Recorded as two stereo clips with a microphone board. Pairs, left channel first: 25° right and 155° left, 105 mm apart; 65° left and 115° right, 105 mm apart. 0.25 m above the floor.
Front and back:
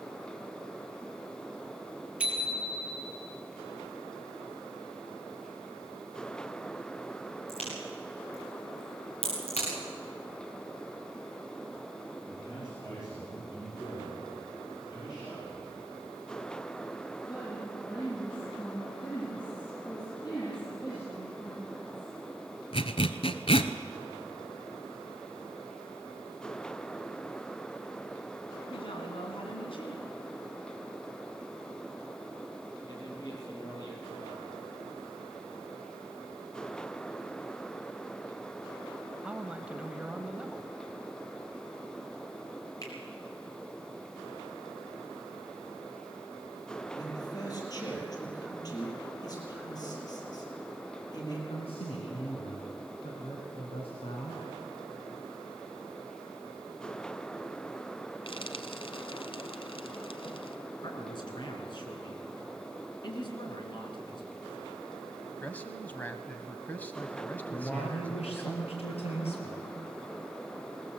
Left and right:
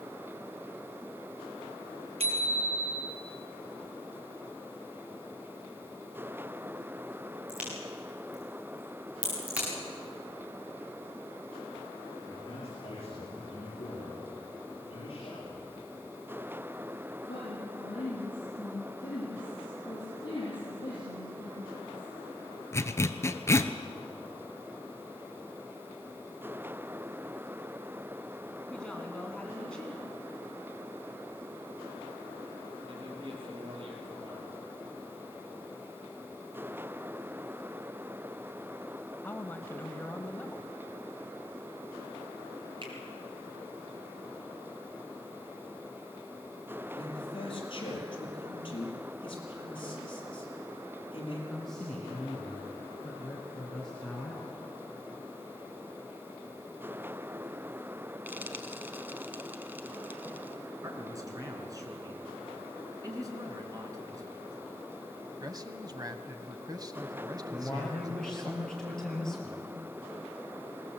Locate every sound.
2.2 s a bicycle bell: 125° right, 3.5 m
7.5 s a crack: 35° right, 7 m
12.3 s a man speaking: 30° left, 6.5 m
17.3 s a woman speaking: 25° left, 7.5 m
22.7 s a zipper: 5° left, 0.9 m
28.7 s a woman speaking: 15° right, 2.5 m
32.9 s a man speaking: 75° right, 6.5 m
39.2 s a man speaking: 100° left, 1.0 m
42.8 s a finger snap: 75° right, 4.5 m
46.9 s a man speaking: 30° left, 6 m
51.5 s a man speaking: 15° right, 3 m
58.3 s frying: 40° right, 1.1 m
60.8 s a man speaking: 60° right, 3 m
65.4 s a man speaking: 90° right, 1.3 m
67.5 s a man speaking: 15° right, 4.5 m